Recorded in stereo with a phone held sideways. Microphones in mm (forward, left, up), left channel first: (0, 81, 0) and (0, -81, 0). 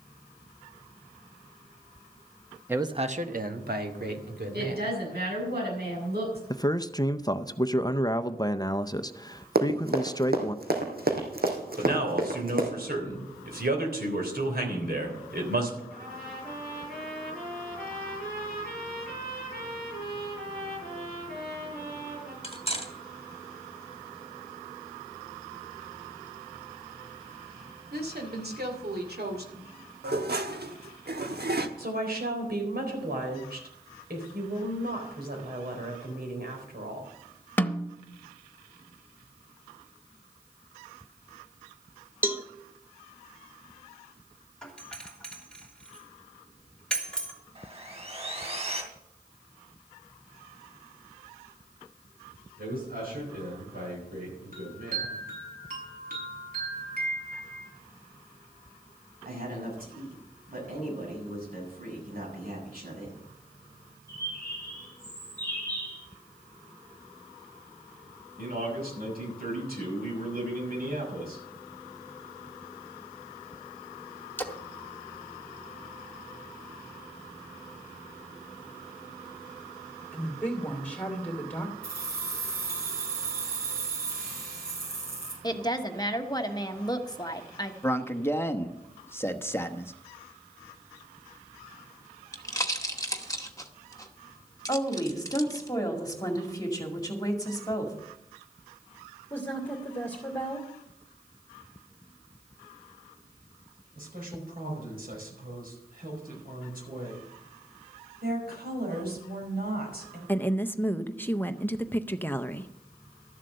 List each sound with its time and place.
2.7 s a man speaking: 10° right (ahead or behind), 0.7 m; by 5.0 s 80° right, 3 m
4.5 s a woman speaking: 85° right, 7.5 m
6.5 s a man speaking: 25° left (ahead or behind), 0.5 m
9.6 s running footsteps: 70° right (ahead or behind), 2.5 m; by 12.7 s 65° right (ahead or behind), 3.5 m
11.8 s a man speaking: 75° right (ahead or behind), 3.5 m
15.9 s a trumpet: 75° right (ahead or behind), 9.5 m
22.4 s cutlery clinking: 35° left (ahead or behind), 1.6 m
27.9 s a woman speaking: 80° right, 2.5 m
30.0 s dishes clattering: 85° right, 1.0 m
31.8 s a woman speaking: 75° right (ahead or behind), 4 m
37.6 s a snare drum: 10° left (ahead or behind), 0.8 m
42.2 s a cowbell: 15° right (ahead or behind), 0.9 m
44.6 s a doorbell: 5° left (ahead or behind), 3 m
47.5 s sawing: 40° right (ahead or behind), 2.5 m
52.6 s a man speaking: 70° right (ahead or behind), 8.5 m
54.5 s a chime: 60° right (ahead or behind), 6 m
59.2 s a man speaking: 65° right (ahead or behind), 6.5 m
64.1 s a bird: 85° right, 8.5 m
68.4 s a man speaking: 65° right (ahead or behind), 6.5 m
74.4 s a splash: 10° left (ahead or behind), 1.0 m
80.1 s a woman speaking: 10° left (ahead or behind), 3 m
81.8 s keys jangling: 70° right (ahead or behind), 5.5 m
85.4 s a woman speaking: 25° left (ahead or behind), 1.0 m
87.8 s a man speaking: 15° left (ahead or behind), 0.9 m
92.3 s a pop: 20° left (ahead or behind), 1.1 m
94.7 s a woman speaking: 20° left (ahead or behind), 2 m
99.3 s a woman speaking: 10° left (ahead or behind), 2.5 m
104.0 s a man speaking: 65° right (ahead or behind), 5 m
108.2 s a woman speaking: 75° right (ahead or behind), 5.5 m
110.3 s a woman speaking: 10° left (ahead or behind), 0.6 m